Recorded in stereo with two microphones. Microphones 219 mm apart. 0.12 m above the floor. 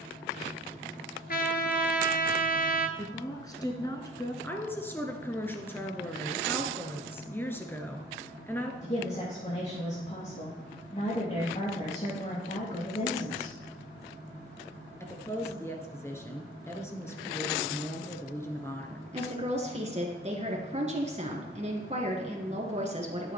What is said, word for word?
The box did not go. I was a sort of commercial traveler myself once, years ago, and I. To give this explanation was impossible. Neither dared Arthur assert more emphatically his innocence. At the close of the exposition, Edison was created Commander of the Legion of Honor. As the girls feasted, they heard a crunching sound and inquired in low voices what it was.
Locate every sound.
1.3 s a trumpet: 45° left (ahead or behind), 1.0 m
3.0 s a woman speaking: 15° left (ahead or behind), 1.1 m
4.4 s a woman speaking: 10° left (ahead or behind), 1.3 m
8.8 s a woman speaking: 30° left (ahead or behind), 4 m
15.0 s a woman speaking: 15° left (ahead or behind), 1.5 m
19.1 s a woman speaking: 30° right (ahead or behind), 1.7 m